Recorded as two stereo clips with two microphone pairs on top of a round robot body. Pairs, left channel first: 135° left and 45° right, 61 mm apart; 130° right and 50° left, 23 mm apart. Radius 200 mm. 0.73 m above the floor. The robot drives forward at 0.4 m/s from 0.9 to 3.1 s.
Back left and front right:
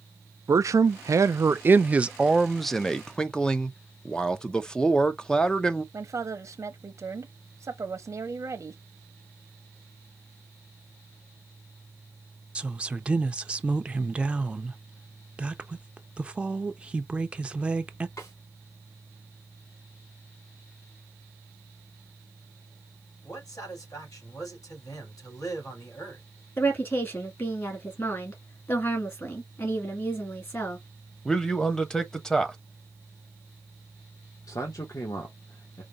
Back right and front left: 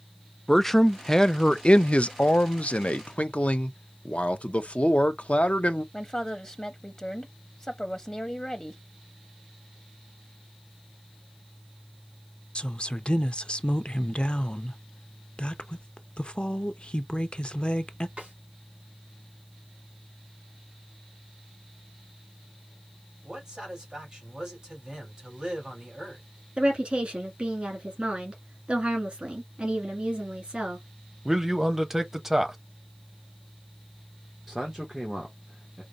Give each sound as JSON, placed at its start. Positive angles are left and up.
{"t": 0.5, "sound": "a man speaking", "azimuth_deg": -45, "distance_m": 0.6}
{"t": 5.9, "sound": "a woman speaking", "azimuth_deg": -65, "distance_m": 0.9}
{"t": 12.6, "sound": "a woman speaking", "azimuth_deg": -105, "distance_m": 0.8}
{"t": 18.2, "sound": "a snare drum", "azimuth_deg": 95, "distance_m": 2.5}
{"t": 23.2, "sound": "a man speaking", "azimuth_deg": 115, "distance_m": 3.5}
{"t": 26.6, "sound": "a woman speaking", "azimuth_deg": 90, "distance_m": 2.0}
{"t": 31.2, "sound": "a man speaking", "azimuth_deg": 65, "distance_m": 1.1}
{"t": 34.5, "sound": "a man speaking", "azimuth_deg": 130, "distance_m": 1.3}